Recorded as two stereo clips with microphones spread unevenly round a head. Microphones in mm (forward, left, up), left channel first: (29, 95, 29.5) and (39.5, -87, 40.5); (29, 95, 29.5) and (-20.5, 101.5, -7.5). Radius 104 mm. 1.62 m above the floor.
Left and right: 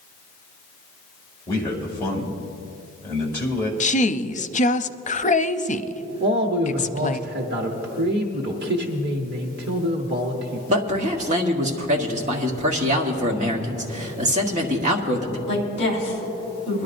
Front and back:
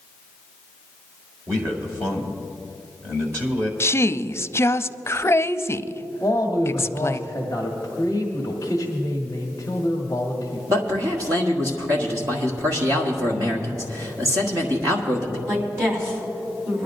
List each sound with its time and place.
1.5 s a man speaking: 170° left, 2.5 m
3.8 s a woman speaking: 40° left, 0.5 m
6.2 s a man speaking: 60° right, 1.2 m
10.7 s a man speaking: 145° right, 1.2 m
15.5 s a woman speaking: 150° left, 4 m